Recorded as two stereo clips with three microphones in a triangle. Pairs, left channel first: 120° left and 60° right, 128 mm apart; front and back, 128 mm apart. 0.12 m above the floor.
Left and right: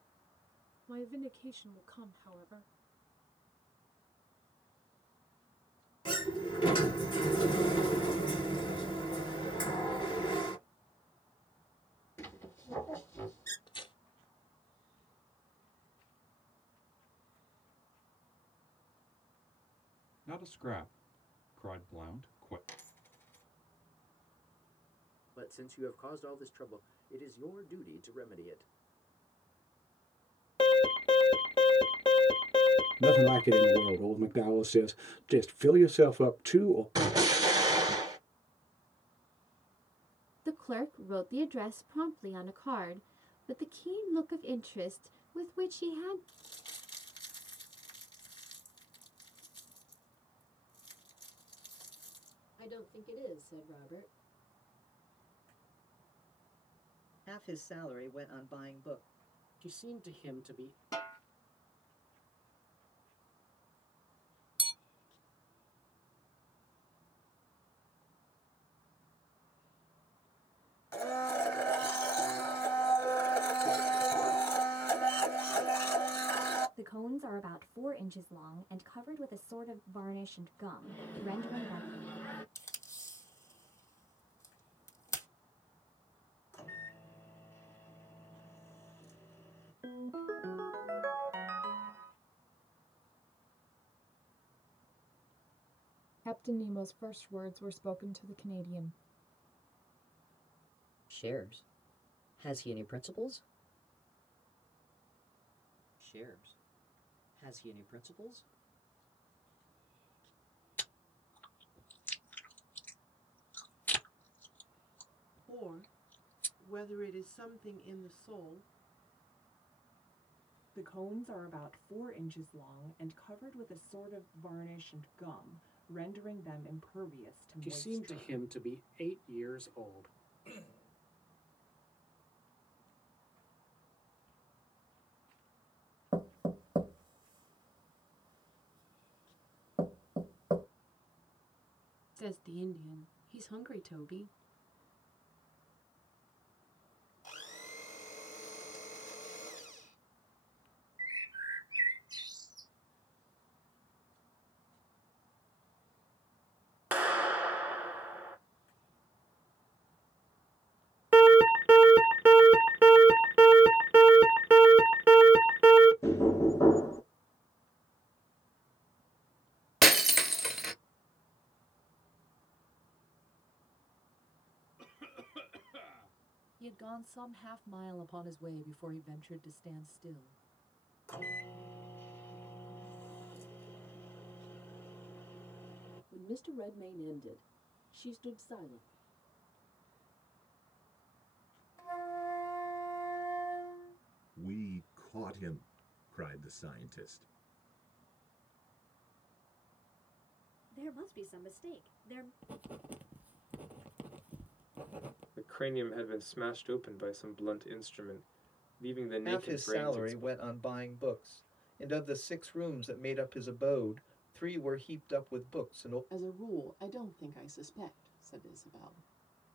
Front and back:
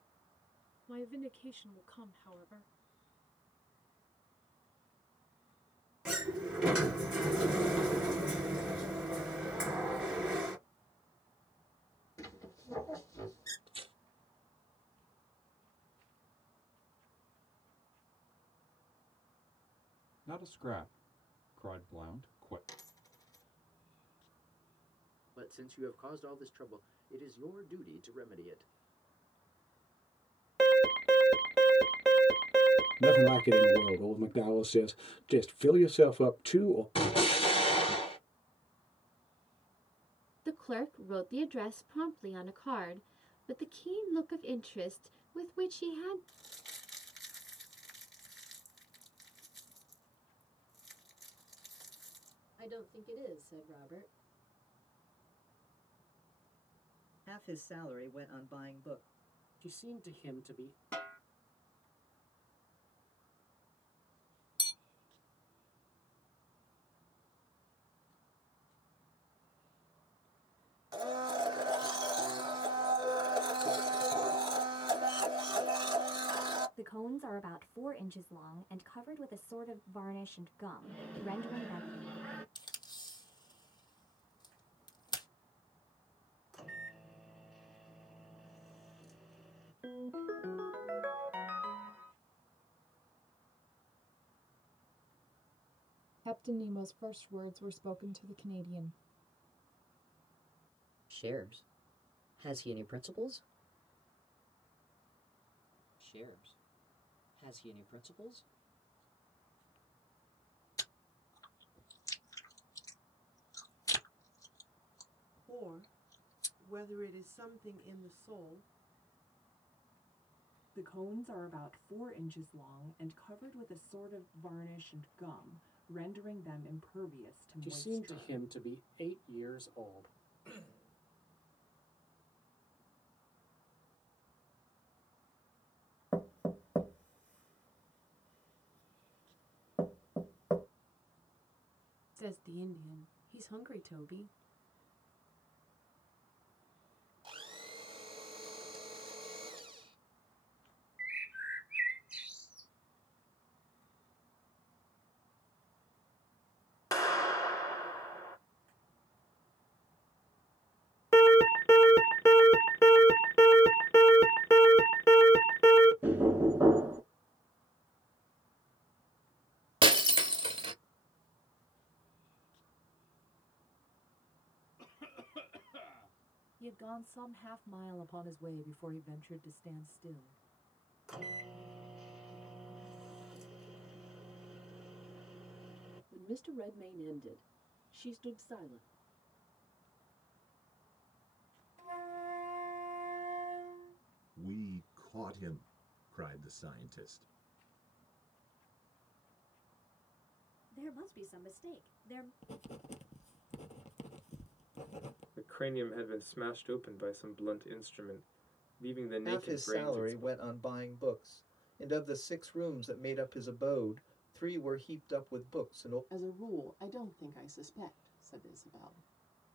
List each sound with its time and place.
0.9 s a woman speaking: 55° right, 1.7 m
6.0 s a sliding door: 95° left, 2 m
12.2 s a squeak: 55° left, 1.6 m
13.7 s tearing paper: 160° left, 0.8 m
20.3 s a man speaking: 40° left, 2 m
22.7 s a dropped coin: 55° left, 0.9 m
25.4 s a man speaking: 120° left, 1.1 m
30.6 s an alarm: 90° left, 1.3 m
33.0 s a man speaking: straight ahead, 1.5 m
37.0 s an explosion: 15° right, 1.3 m
40.5 s a woman speaking: 65° right, 1.5 m
46.3 s crumpling: 90° left, 1.7 m
52.6 s a woman speaking: 130° left, 1.2 m
57.3 s a man speaking: 50° left, 1.2 m
59.6 s a man speaking: 5° left, 1.2 m
60.9 s a snare drum: 75° left, 2 m
64.6 s a bell: 35° right, 0.5 m
70.9 s a blender: 170° left, 1.4 m
76.8 s a woman speaking: 45° right, 1.2 m
80.8 s a microwave: 70° left, 1.1 m
82.5 s tape being pulled: 55° left, 1.2 m
86.5 s a microwave: 90° left, 0.9 m
89.8 s a ringtone: 110° right, 0.6 m
96.2 s a woman speaking: 175° right, 1.5 m
101.1 s a man speaking: 145° left, 1.2 m
106.0 s a man speaking: straight ahead, 1.5 m
110.8 s chewing: 50° left, 1.7 m
115.5 s a woman speaking: 170° right, 1.3 m
120.8 s a woman speaking: 55° left, 1.6 m
127.6 s a man speaking: 40° left, 1.6 m
130.4 s throat clearing: 80° left, 1.4 m
136.1 s knocking: 70° right, 0.8 m
142.2 s a woman speaking: 165° right, 1.2 m
147.2 s a blender: 130° left, 0.9 m
151.0 s a bird: 105° right, 0.6 m
156.9 s a clap: straight ahead, 1.3 m
161.1 s an alarm: 15° right, 1.2 m
166.0 s knocking: 130° left, 0.7 m
169.8 s breaking glass: 150° right, 0.6 m
174.8 s a cough: 25° left, 1.9 m
176.6 s a woman speaking: 30° left, 1.1 m
181.1 s a microwave: 100° left, 1.3 m
186.1 s a woman speaking: 95° left, 1.9 m
191.8 s a flute: 175° right, 0.7 m
194.4 s a man speaking: 160° left, 1.8 m
200.7 s a woman speaking: 60° left, 1.6 m
202.4 s writing: 15° left, 0.7 m
205.4 s a man speaking: 45° left, 1.1 m
209.2 s a man speaking: 45° left, 1.9 m
216.1 s a woman speaking: 60° left, 1.8 m